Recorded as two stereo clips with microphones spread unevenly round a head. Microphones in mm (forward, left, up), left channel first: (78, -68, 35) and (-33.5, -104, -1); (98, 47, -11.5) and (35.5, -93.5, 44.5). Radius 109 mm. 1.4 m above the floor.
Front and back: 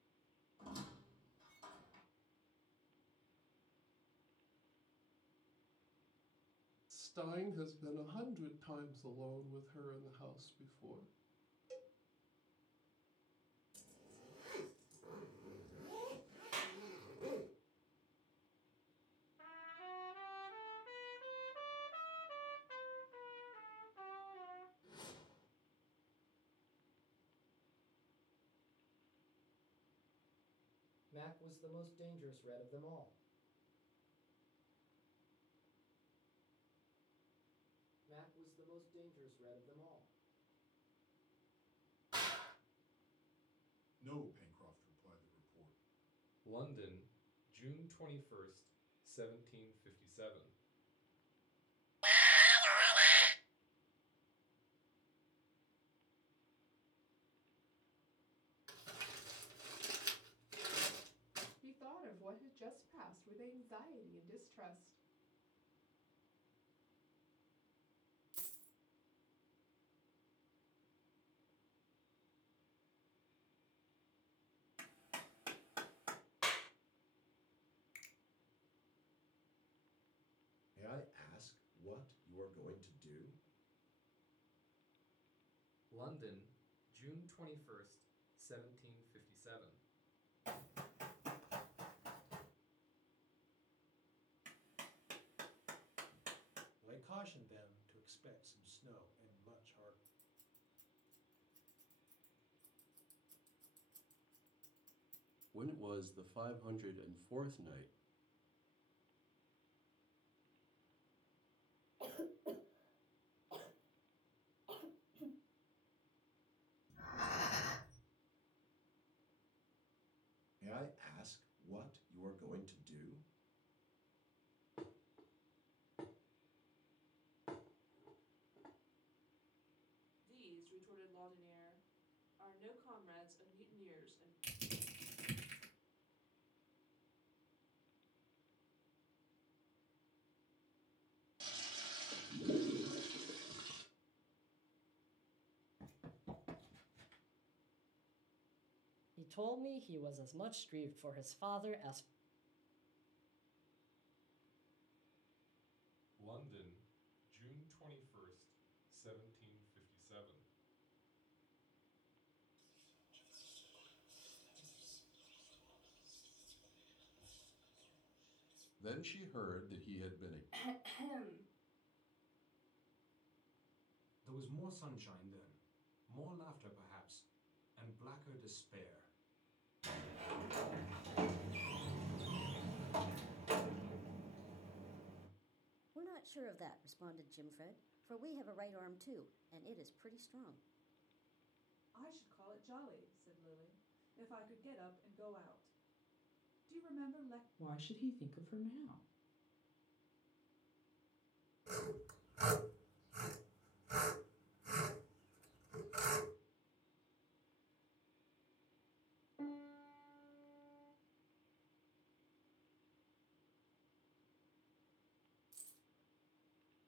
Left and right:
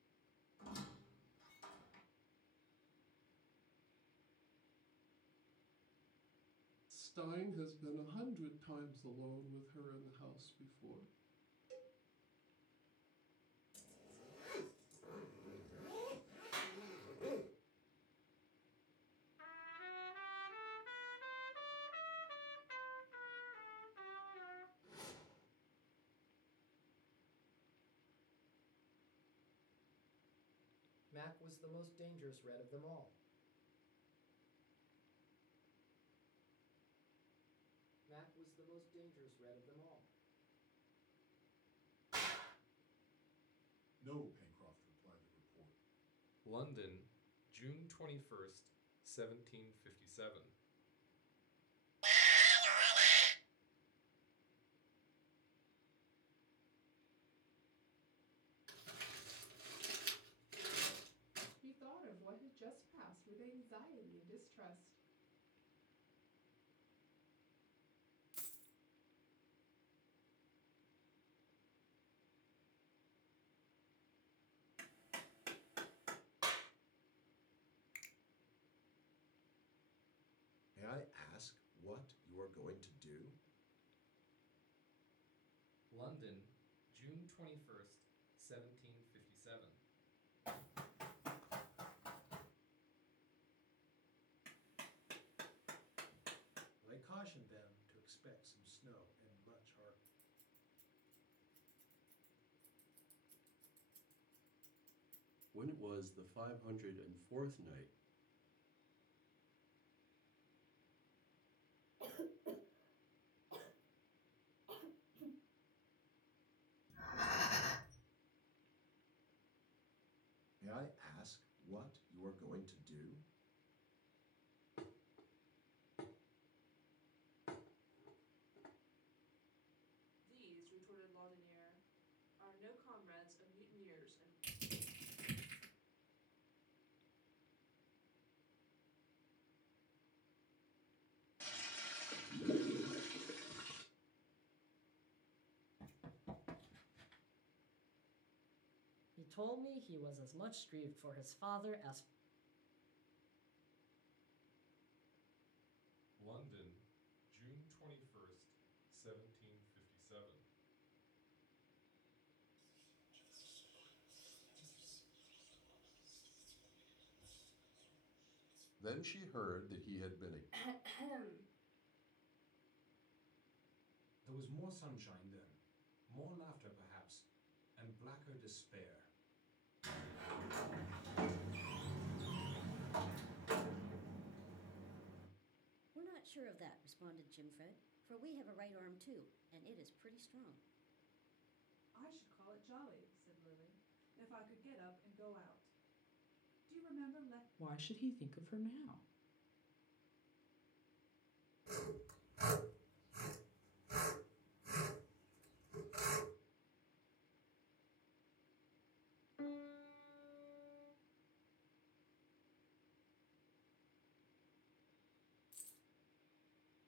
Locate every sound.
0.6 s a squeak: 125° left, 1.0 m
6.9 s a woman speaking: 105° right, 1.9 m
11.7 s a cowbell: 100° right, 1.7 m
13.7 s a zipper: 140° left, 1.1 m
16.5 s a clap: 155° right, 1.0 m
19.4 s a trumpet: 95° left, 0.9 m
24.8 s a whoosh: 10° right, 0.8 m
31.1 s a man speaking: 80° left, 0.8 m
38.1 s a man speaking: 135° left, 1.1 m
42.1 s a gunshot: 105° right, 1.1 m
44.0 s a man speaking: 145° right, 1.8 m
46.5 s a man speaking: 65° left, 0.7 m
52.0 s a shout: 80° right, 0.5 m
58.7 s crumpling: 105° right, 3 m
61.6 s a woman speaking: 115° right, 3 m
68.3 s a dropped coin: 130° right, 0.9 m
74.8 s a clap: 115° right, 3 m
76.4 s a clap: 60° right, 0.9 m
78.0 s a finger snap: 30° left, 0.9 m
80.8 s a man speaking: 60° left, 0.7 m
85.9 s a man speaking: 100° right, 2.5 m
90.5 s running footsteps: 175° right, 2 m; by 92.5 s 130° left, 1.9 m
94.5 s a clap: 165° right, 1.7 m
96.8 s a man speaking: 155° right, 1.2 m
100.0 s scissors: 105° right, 3 m
105.5 s a man speaking: 110° right, 0.9 m
112.0 s a cough: 125° right, 1.8 m
116.9 s breathing: 65° left, 0.7 m
120.6 s a man speaking: 150° right, 1.2 m
124.8 s dishes clattering: 85° left, 0.6 m
130.2 s a woman speaking: 130° right, 3 m
134.4 s crushing: 135° right, 2 m
141.4 s a toilet flushing: straight behind, 0.8 m
145.8 s running footsteps: 120° left, 1.4 m; by 147.2 s 170° right, 1.7 m
149.2 s a man speaking: 140° right, 0.6 m
156.2 s a man speaking: 145° right, 2.5 m
162.6 s whispering: 125° right, 3 m
168.8 s a man speaking: 5° right, 0.8 m
170.5 s throat clearing: 125° right, 2.5 m
174.2 s a man speaking: 125° right, 3.5 m
179.8 s a sliding door: 150° right, 0.8 m
185.9 s a woman speaking: 90° right, 0.6 m
191.9 s a woman speaking: 105° right, 1.1 m
197.6 s a woman speaking: 75° left, 0.6 m
201.7 s sawing: 140° right, 3.5 m
209.4 s a piano: 80° left, 0.5 m
215.5 s keys jangling: 135° left, 0.6 m